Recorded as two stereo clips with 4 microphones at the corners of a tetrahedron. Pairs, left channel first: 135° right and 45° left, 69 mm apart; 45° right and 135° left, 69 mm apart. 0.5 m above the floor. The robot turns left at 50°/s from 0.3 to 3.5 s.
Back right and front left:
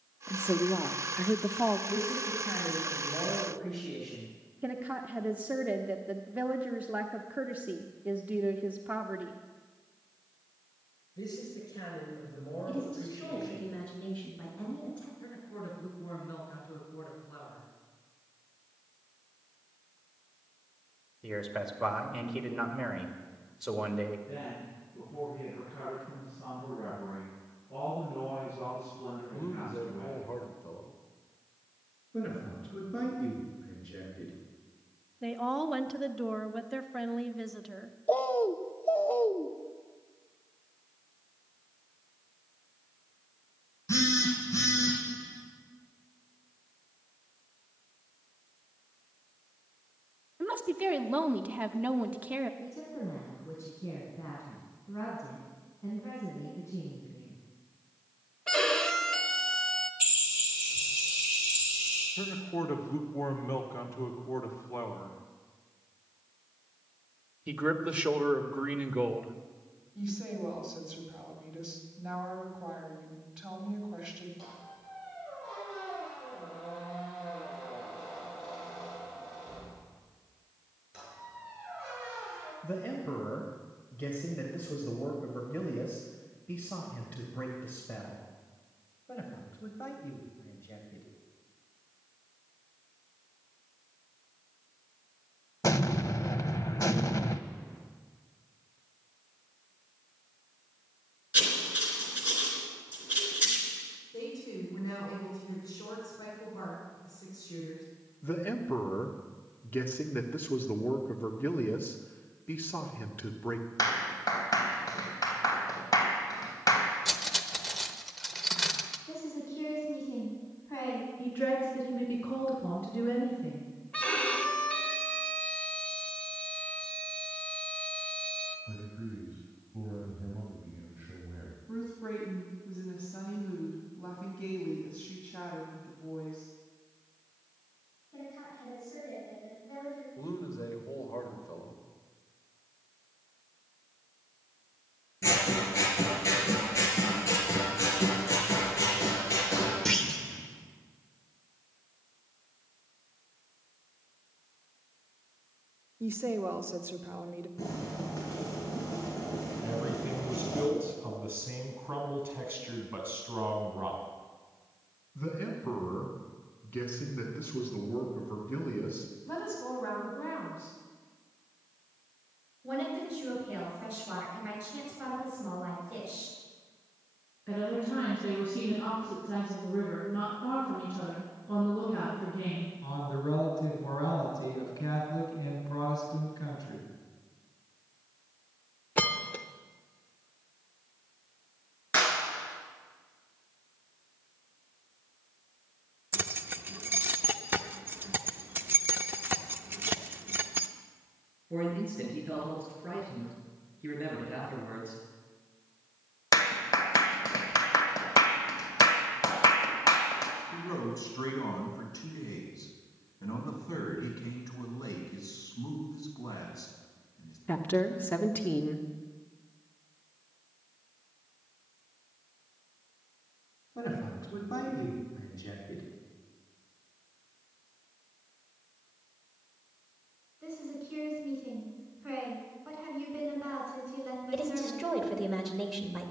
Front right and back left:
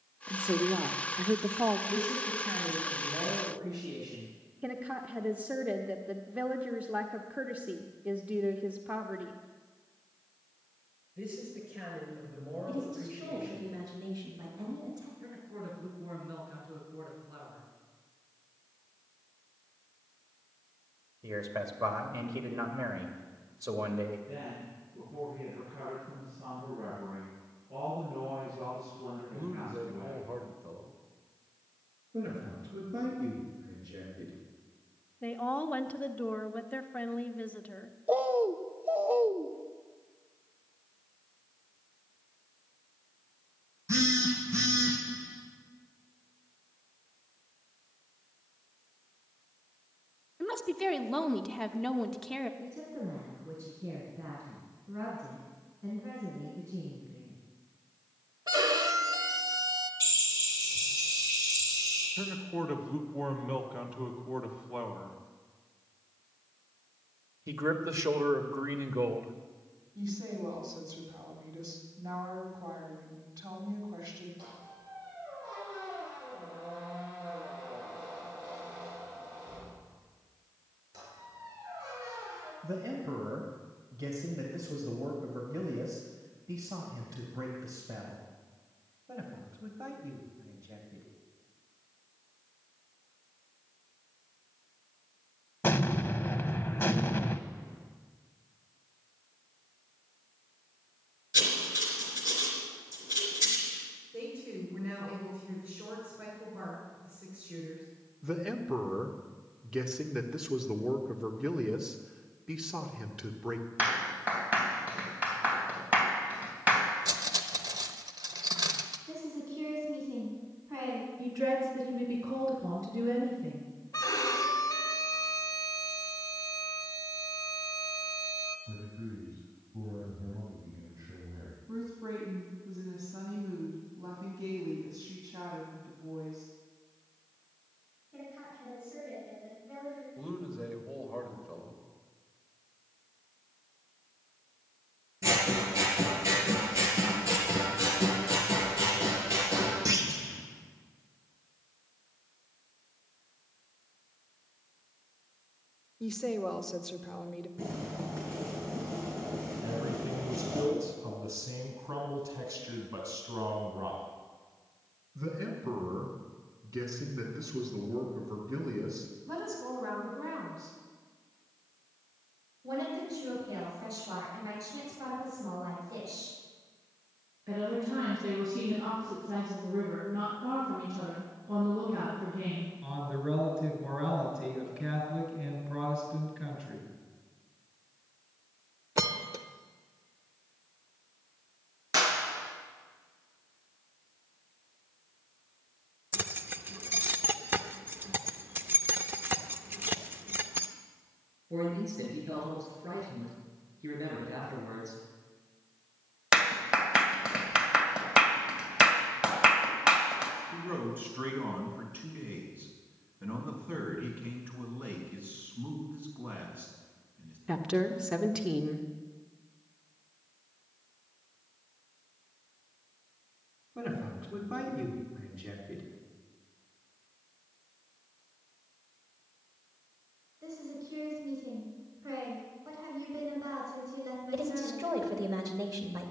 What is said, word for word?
So do I. I hate the fog. This is the kind of low appreciation. Kennicott had asserted that the villager's lack of courtesy is due to his poverty. This is the canon of the It moral is destroyed to the appreciation. imagination by any attempt. Drink a quart of lukewarm milk after a quart of flour. The years passed by, and he did not marry. So one day, Then, before he had recovered from his somber reverie, all the noise, all the splendor had Who's passed that away. tall-hearted fellow? But I've come to invite you, I objected. They all went to the door with their friendly visitor. Oh, oh! It must be very lonely to have no one to care for. They took the lamp which he carried about him, rubbed it, and presently the genie appeared. Turn a quart of lukewarm milk onto a quart of flour. He gripped the shoulder of green and gold. "You say well," said Sir Palamedes. "Now I require you. Tell me a question." The emperor, guessing that this was the work of Virgilius, besought him to break the spell. "But I've come to invite you," I objected. They too were now able to hear the short, spiteful bark of the six-shooters. The emperor, guessing that this was the work of Virgilius, besought him to break. This is a curious meeting. Pray. He dreads that he may be called upon to do anything. I decrees, Laura and her mother began to show wear. Ruth Brayton was in a sunny mood, laughing gaily as she chatted with the boys. Kennicott had asserted that the villager... Balloon is a whole-hearted fellow. "You say well," said Sir Palamedes. Everything was built of the same crumble-textured but strong rock. The emperor, guessing that this was the work of Virgilius... Let us go around the grounds. One of them drew a pail of fresh water and by chance brought up a small live fish. At other times they were seen at opposite sides of the river, not far from each other, on the lookout for game. On the relative morality of Catholic and Protestant country. For an instant he felt almost frightened. He remembered it afterwards. He rode straight on for two days, and on the third he came to a lake as smooth as glass. And his... Chapter seventeen. "But I've come to invite you," I objected. This is a curious meeting. Pray, what have you been about since you left my It is servant? Destroyed for the imagination by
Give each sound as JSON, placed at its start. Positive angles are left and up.
{"t": 0.3, "sound": "a woman speaking", "azimuth_deg": -160, "distance_m": 0.7}
{"t": 1.9, "sound": "a man speaking", "azimuth_deg": -145, "distance_m": 2.5}
{"t": 4.6, "sound": "a woman speaking", "azimuth_deg": 90, "distance_m": 0.9}
{"t": 11.2, "sound": "a man speaking", "azimuth_deg": -160, "distance_m": 7.5}
{"t": 12.7, "sound": "a woman speaking", "azimuth_deg": 150, "distance_m": 6.0}
{"t": 15.2, "sound": "a man speaking", "azimuth_deg": 170, "distance_m": 6.5}
{"t": 21.2, "sound": "a man speaking", "azimuth_deg": 125, "distance_m": 1.9}
{"t": 24.3, "sound": "a woman speaking", "azimuth_deg": 170, "distance_m": 8.0}
{"t": 29.3, "sound": "a man speaking", "azimuth_deg": 180, "distance_m": 1.5}
{"t": 32.1, "sound": "a man speaking", "azimuth_deg": 145, "distance_m": 7.0}
{"t": 35.2, "sound": "a woman speaking", "azimuth_deg": -50, "distance_m": 0.8}
{"t": 38.1, "sound": "a bird", "azimuth_deg": 175, "distance_m": 0.8}
{"t": 43.9, "sound": "a phone buzzing", "azimuth_deg": 180, "distance_m": 4.5}
{"t": 50.4, "sound": "a woman speaking", "azimuth_deg": 35, "distance_m": 0.8}
{"t": 52.6, "sound": "a woman speaking", "azimuth_deg": 180, "distance_m": 4.5}
{"t": 58.5, "sound": "a violin", "azimuth_deg": 145, "distance_m": 0.9}
{"t": 60.0, "sound": "a drill", "azimuth_deg": 120, "distance_m": 4.5}
{"t": 62.2, "sound": "a man speaking", "azimuth_deg": -155, "distance_m": 1.8}
{"t": 67.5, "sound": "a man speaking", "azimuth_deg": 110, "distance_m": 1.3}
{"t": 70.0, "sound": "a woman speaking", "azimuth_deg": 120, "distance_m": 3.5}
{"t": 74.4, "sound": "a squeak", "azimuth_deg": 140, "distance_m": 8.0}
{"t": 80.9, "sound": "a squeak", "azimuth_deg": 120, "distance_m": 7.0}
{"t": 82.6, "sound": "a man speaking", "azimuth_deg": 160, "distance_m": 2.5}
{"t": 89.1, "sound": "a man speaking", "azimuth_deg": 175, "distance_m": 3.5}
{"t": 95.6, "sound": "an explosion", "azimuth_deg": -100, "distance_m": 0.7}
{"t": 101.3, "sound": "writing", "azimuth_deg": 110, "distance_m": 3.5}
{"t": 104.1, "sound": "a woman speaking", "azimuth_deg": -160, "distance_m": 7.0}
{"t": 108.2, "sound": "a man speaking", "azimuth_deg": -155, "distance_m": 1.1}
{"t": 113.8, "sound": "a clap", "azimuth_deg": -160, "distance_m": 3.5}
{"t": 117.0, "sound": "cutlery clinking", "azimuth_deg": 135, "distance_m": 0.9}
{"t": 119.1, "sound": "a woman speaking", "azimuth_deg": 175, "distance_m": 5.0}
{"t": 121.2, "sound": "a woman speaking", "azimuth_deg": 165, "distance_m": 5.5}
{"t": 123.9, "sound": "a violin", "azimuth_deg": -65, "distance_m": 1.7}
{"t": 128.7, "sound": "a man speaking", "azimuth_deg": 110, "distance_m": 4.0}
{"t": 131.7, "sound": "a woman speaking", "azimuth_deg": 150, "distance_m": 3.5}
{"t": 138.1, "sound": "a woman speaking", "azimuth_deg": -150, "distance_m": 5.0}
{"t": 140.2, "sound": "a man speaking", "azimuth_deg": -140, "distance_m": 2.5}
{"t": 145.2, "sound": "scissors", "azimuth_deg": 180, "distance_m": 4.5}
{"t": 149.8, "sound": "a clunk", "azimuth_deg": 145, "distance_m": 1.7}
{"t": 156.0, "sound": "a woman speaking", "azimuth_deg": 35, "distance_m": 1.0}
{"t": 157.6, "sound": "boiling", "azimuth_deg": 180, "distance_m": 6.0}
{"t": 159.6, "sound": "a man speaking", "azimuth_deg": 105, "distance_m": 4.0}
{"t": 165.2, "sound": "a man speaking", "azimuth_deg": 165, "distance_m": 3.5}
{"t": 169.3, "sound": "a woman speaking", "azimuth_deg": 165, "distance_m": 4.5}
{"t": 172.6, "sound": "a woman speaking", "azimuth_deg": 115, "distance_m": 9.0}
{"t": 177.5, "sound": "a woman speaking", "azimuth_deg": 160, "distance_m": 5.5}
{"t": 182.8, "sound": "a man speaking", "azimuth_deg": -150, "distance_m": 6.0}
{"t": 189.0, "sound": "a bell", "azimuth_deg": 165, "distance_m": 0.8}
{"t": 191.9, "sound": "a clap", "azimuth_deg": 160, "distance_m": 6.0}
{"t": 196.1, "sound": "keys jangling", "azimuth_deg": 90, "distance_m": 0.6}
{"t": 201.5, "sound": "a man speaking", "azimuth_deg": 105, "distance_m": 8.0}
{"t": 206.3, "sound": "a clap", "azimuth_deg": -150, "distance_m": 1.8}
{"t": 210.5, "sound": "a man speaking", "azimuth_deg": -165, "distance_m": 4.0}
{"t": 217.5, "sound": "a woman speaking", "azimuth_deg": -160, "distance_m": 1.0}
{"t": 223.8, "sound": "a man speaking", "azimuth_deg": -155, "distance_m": 5.0}
{"t": 230.4, "sound": "a woman speaking", "azimuth_deg": 110, "distance_m": 5.5}
{"t": 234.3, "sound": "a woman speaking", "azimuth_deg": 130, "distance_m": 2.5}